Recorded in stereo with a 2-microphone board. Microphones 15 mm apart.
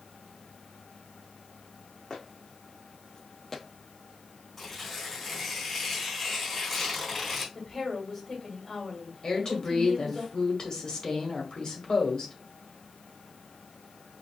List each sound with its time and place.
2.1 s footsteps: 55° left (ahead or behind), 1.7 m; by 3.7 s 5° left (ahead or behind), 0.8 m
4.6 s tearing paper: 10° left (ahead or behind), 2.5 m
7.5 s a woman speaking: 10° left (ahead or behind), 2.5 m
9.2 s a woman speaking: 50° left (ahead or behind), 1.9 m